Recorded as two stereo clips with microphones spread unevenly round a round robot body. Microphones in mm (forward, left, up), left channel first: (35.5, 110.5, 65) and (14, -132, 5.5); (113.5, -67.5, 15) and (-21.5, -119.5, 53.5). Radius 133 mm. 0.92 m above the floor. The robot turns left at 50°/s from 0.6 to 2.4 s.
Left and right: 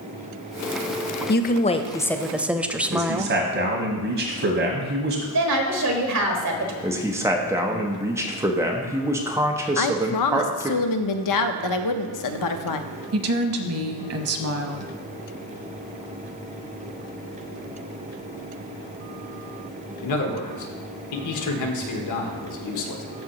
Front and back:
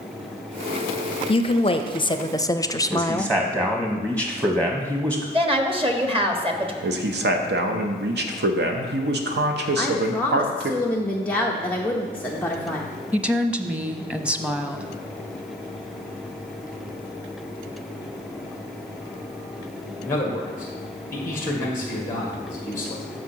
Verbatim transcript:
You can wait, he said with a sinister smile. As he sat down and reached for them, he was... Then I will show you how, said Patrol. As he sat down and reached for them, he was conscious I of an arctic... I promised Suleiman bin Daud that I wouldn't, said the butterfly. He turned to me and smiled. In other words, the Eastern Hemisphere diamond is useless.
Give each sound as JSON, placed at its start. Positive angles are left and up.
{"t": 1.3, "sound": "a woman speaking", "azimuth_deg": 30, "distance_m": 0.6}
{"t": 2.9, "sound": "a man speaking", "azimuth_deg": -80, "distance_m": 1.2}
{"t": 5.3, "sound": "a woman speaking", "azimuth_deg": -100, "distance_m": 1.5}
{"t": 6.8, "sound": "a man speaking", "azimuth_deg": -165, "distance_m": 0.7}
{"t": 9.8, "sound": "a woman speaking", "azimuth_deg": 95, "distance_m": 0.6}
{"t": 13.1, "sound": "a woman speaking", "azimuth_deg": -75, "distance_m": 1.0}
{"t": 20.0, "sound": "a man speaking", "azimuth_deg": 85, "distance_m": 1.4}